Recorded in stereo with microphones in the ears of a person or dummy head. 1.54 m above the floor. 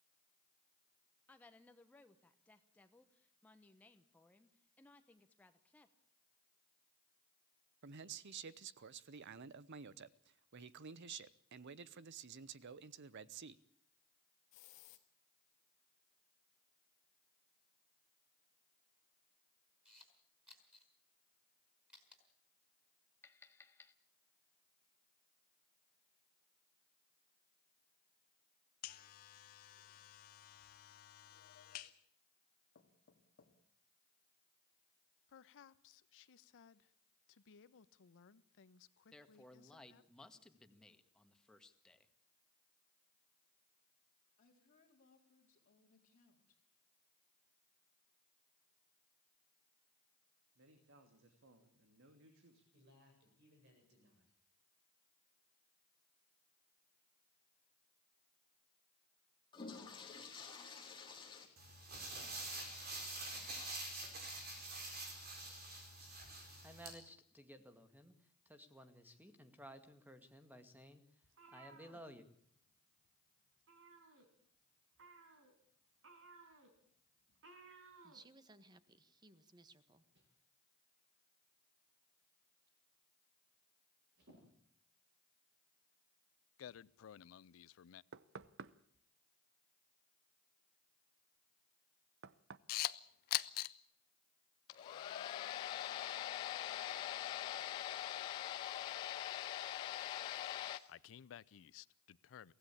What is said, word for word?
I've had another row with that death devil, my new name for him, and I think it's rather clever. From hence he shaped his course for the island of Mayotta, where he cleaned his ship and waited for the season to go into the Red Sea. Perhaps, she said, to be able to learn things quickly. Therefore, light that... must have been made on the first day. I've heard Lawford's own account. Many thousands had fallen, and no new troops. He laughed, and even then it did not. I managed to get below him, touched one of his feet, and tried to encourage him by saying, I am below you. She was unhappy. He was miserable. Scattered prone among these were men. I came back east, determined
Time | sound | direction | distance
1.3 | a woman speaking | 10° left (ahead or behind) | 1.1 m
7.8 | a man speaking | 65° right (ahead or behind) | 0.9 m
14.5 | a hiss | 40° left (ahead or behind) | 1.1 m
19.9 | a camera shutter | 10° right (ahead or behind) | 5 m
23.2 | tapping | 15° left (ahead or behind) | 1.2 m
28.8 | a buzzer | 50° left (ahead or behind) | 1.0 m
32.8 | knocking | 55° left (ahead or behind) | 3 m
35.3 | a woman speaking | 70° left (ahead or behind) | 1.1 m
39.1 | a man speaking | 5° left (ahead or behind) | 1.9 m
44.4 | a woman speaking | 45° left (ahead or behind) | 4.5 m
50.5 | a man speaking | 80° right | 2.5 m
52.7 | a man speaking | 60° right (ahead or behind) | 8.5 m
59.5 | a toilet flushing | 25° left (ahead or behind) | 3.5 m
61.6 | crumpling | 50° right (ahead or behind) | 4.5 m
66.6 | a man speaking | 10° right (ahead or behind) | 2 m
71.2 | a cat meowing | 70° right (ahead or behind) | 3.5 m
78.0 | a woman speaking | 25° right (ahead or behind) | 1.6 m
80.2 | a whoosh | 70° right (ahead or behind) | 8.5 m
86.6 | a man speaking | 80° left | 0.6 m
88.1 | knocking | 60° right (ahead or behind) | 0.7 m
92.7 | a camera shutter | 50° left (ahead or behind) | 0.5 m
94.7 | a hair dryer | 25° left (ahead or behind) | 0.8 m
100.9 | a man speaking | 70° left (ahead or behind) | 0.7 m